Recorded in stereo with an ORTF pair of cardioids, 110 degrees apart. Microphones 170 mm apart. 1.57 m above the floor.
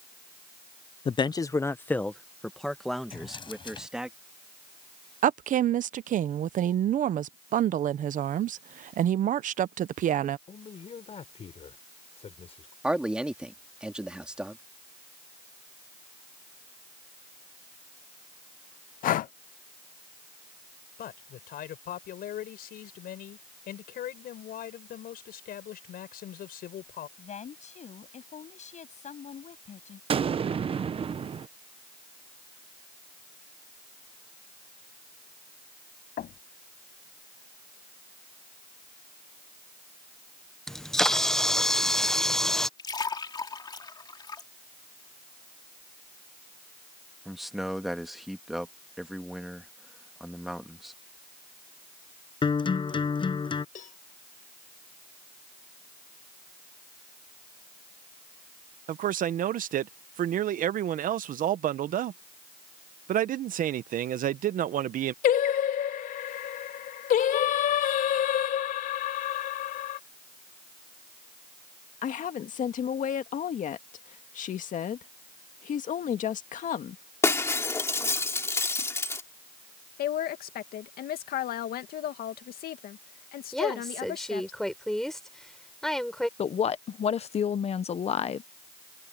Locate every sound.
1.1 s a man speaking: 35° left; by 4.1 s 5° right
3.1 s a drawer: 30° left
5.2 s a woman speaking: 50° right
10.5 s a man speaking: 40° left
12.8 s a man speaking: 5° right
19.0 s breathing: 55° left
21.0 s a man speaking: 65° left
27.2 s a woman speaking: 45° left
30.1 s an explosion: 35° right
36.2 s knocking: 60° left
40.7 s a camera shutter: 5° left
42.8 s a splash: 25° left
47.2 s a man speaking: straight ahead
52.4 s a guitar: 30° left
53.8 s a cowbell: 50° left
58.9 s a man speaking: 55° right
65.2 s singing: 60° left
72.0 s a woman speaking: 50° left
77.2 s breaking glass: 15° left
80.0 s a woman speaking: 65° left
83.5 s a woman speaking: 5° left
86.4 s a woman speaking: 40° left